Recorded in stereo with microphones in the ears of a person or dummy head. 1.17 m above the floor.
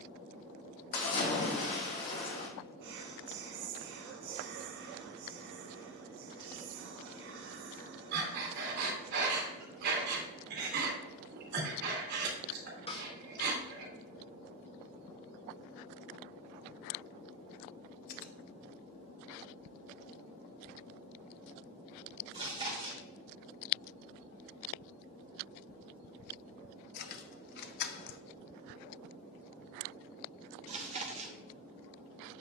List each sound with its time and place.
0.9 s a splash: 50° left (ahead or behind), 2.5 m
2.8 s whispering: 60° right (ahead or behind), 1.0 m
8.1 s breathing: 55° right (ahead or behind), 2.5 m
12.9 s a snare drum: 30° left (ahead or behind), 0.9 m
18.1 s a finger snap: 55° left (ahead or behind), 0.6 m
22.3 s chewing: 35° right (ahead or behind), 2.0 m
27.0 s keys jangling: 55° left (ahead or behind), 0.5 m
30.7 s chewing: 30° right (ahead or behind), 0.8 m